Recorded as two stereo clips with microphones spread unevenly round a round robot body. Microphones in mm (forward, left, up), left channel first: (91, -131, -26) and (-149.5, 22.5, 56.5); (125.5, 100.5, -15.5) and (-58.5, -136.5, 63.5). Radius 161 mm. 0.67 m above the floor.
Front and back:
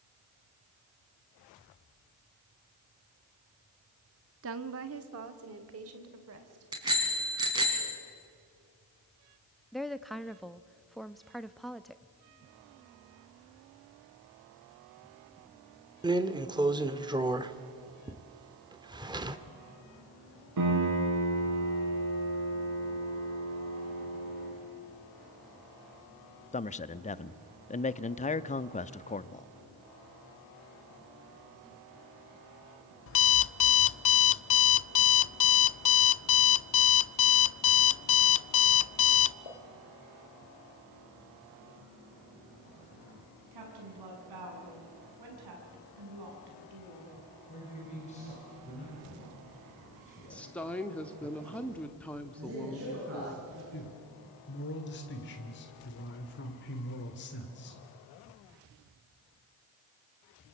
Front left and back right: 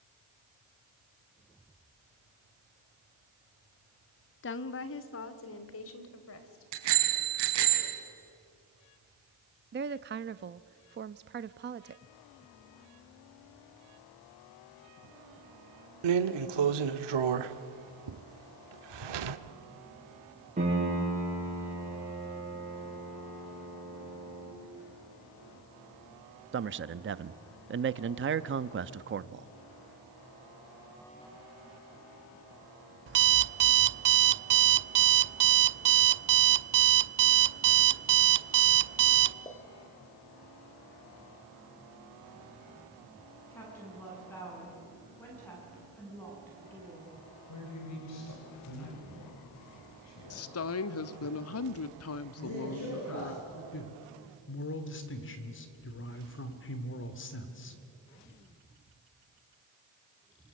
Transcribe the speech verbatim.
Stung by his thoughts and impatient of rest. There the carnival forms part of politics. Opening and closing a drawer. Somerset and Devon, then make an entire conquest of Cornwall. Captain Blood bowed, went out, and locked the door. Where do you mean stop the night from? Stein has been a hundred times alone with her. Moral distinctions derive from a moral sense.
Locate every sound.
4.4 s a woman speaking: 90° left, 1.0 m; by 6.7 s 95° left, 3 m
6.7 s a bicycle bell: 135° right, 5 m
9.7 s a woman speaking: 80° right, 0.6 m
16.0 s a drawer: 135° right, 1.1 m
20.6 s a piano: 165° left, 6.5 m
26.5 s a man speaking: 70° right, 0.8 m
33.1 s an alarm clock: 70° right, 0.5 m
39.5 s a pop: 25° right, 3.5 m
43.5 s a woman speaking: 135° left, 7 m
47.5 s a man speaking: 30° left, 4.5 m
50.3 s a woman speaking: 45° left, 1.0 m
52.4 s a man speaking: 95° left, 8 m
53.7 s a man speaking: 10° left, 2.0 m